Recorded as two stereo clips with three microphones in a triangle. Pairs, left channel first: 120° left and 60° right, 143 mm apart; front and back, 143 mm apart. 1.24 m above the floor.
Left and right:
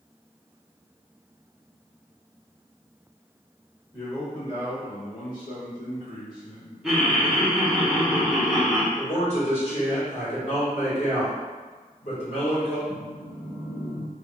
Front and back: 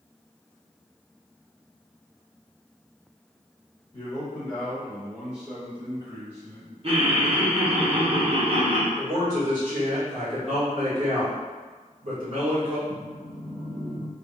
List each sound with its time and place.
3.9 s a man speaking: 50° left, 0.9 m; by 6.7 s 145° left, 1.4 m
6.8 s laughter: 145° right, 0.6 m
9.0 s a man speaking: 160° left, 1.6 m
12.9 s a phone buzzing: 155° left, 1.1 m